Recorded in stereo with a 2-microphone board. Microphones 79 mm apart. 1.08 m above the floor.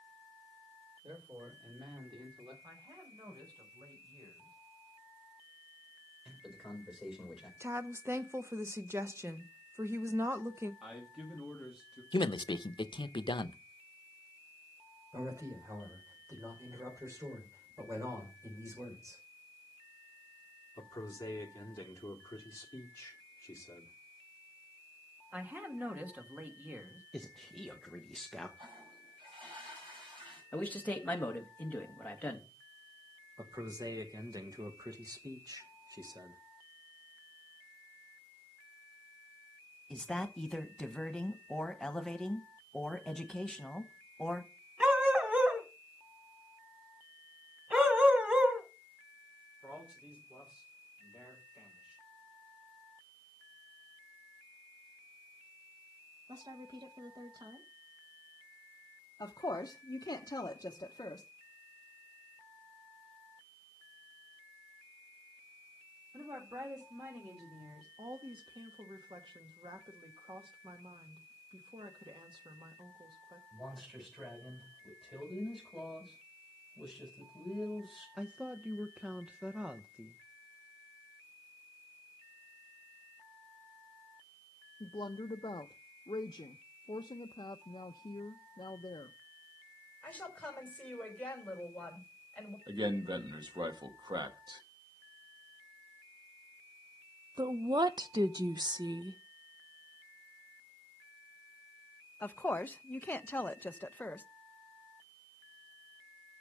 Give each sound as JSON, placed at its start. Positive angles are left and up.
{"t": 1.0, "sound": "a man speaking", "side_deg": -85, "distance_m": 4.0}
{"t": 2.6, "sound": "a man speaking", "side_deg": -60, "distance_m": 4.0}
{"t": 6.2, "sound": "a man speaking", "side_deg": -10, "distance_m": 5.0}
{"t": 7.6, "sound": "a woman speaking", "side_deg": -30, "distance_m": 0.9}
{"t": 10.8, "sound": "a man speaking", "side_deg": -5, "distance_m": 2.0}
{"t": 12.1, "sound": "a man speaking", "side_deg": 70, "distance_m": 0.6}
{"t": 15.1, "sound": "a man speaking", "side_deg": -40, "distance_m": 4.0}
{"t": 20.8, "sound": "a man speaking", "side_deg": 35, "distance_m": 2.5}
{"t": 25.3, "sound": "a man speaking", "side_deg": -20, "distance_m": 1.4}
{"t": 27.1, "sound": "a man speaking", "side_deg": 5, "distance_m": 0.8}
{"t": 28.6, "sound": "a toilet flushing", "side_deg": -85, "distance_m": 4.5}
{"t": 30.5, "sound": "a man speaking", "side_deg": 20, "distance_m": 1.6}
{"t": 33.4, "sound": "a man speaking", "side_deg": -50, "distance_m": 1.4}
{"t": 39.9, "sound": "a woman speaking", "side_deg": 10, "distance_m": 1.0}
{"t": 44.8, "sound": "a dog barking", "side_deg": -20, "distance_m": 1.6}
{"t": 49.6, "sound": "a man speaking", "side_deg": -15, "distance_m": 4.5}
{"t": 56.3, "sound": "a woman speaking", "side_deg": -60, "distance_m": 1.3}
{"t": 59.2, "sound": "a woman speaking", "side_deg": 45, "distance_m": 0.8}
{"t": 66.1, "sound": "a woman speaking", "side_deg": -50, "distance_m": 2.0}
{"t": 68.0, "sound": "a woman speaking", "side_deg": -70, "distance_m": 1.5}
{"t": 73.5, "sound": "a man speaking", "side_deg": -5, "distance_m": 5.0}
{"t": 78.2, "sound": "a woman speaking", "side_deg": -15, "distance_m": 0.6}
{"t": 84.8, "sound": "a woman speaking", "side_deg": 65, "distance_m": 0.5}
{"t": 90.0, "sound": "a woman speaking", "side_deg": 15, "distance_m": 3.5}
{"t": 92.7, "sound": "a man speaking", "side_deg": -65, "distance_m": 1.1}
{"t": 97.4, "sound": "a woman speaking", "side_deg": -55, "distance_m": 0.6}
{"t": 102.2, "sound": "a woman speaking", "side_deg": 20, "distance_m": 0.5}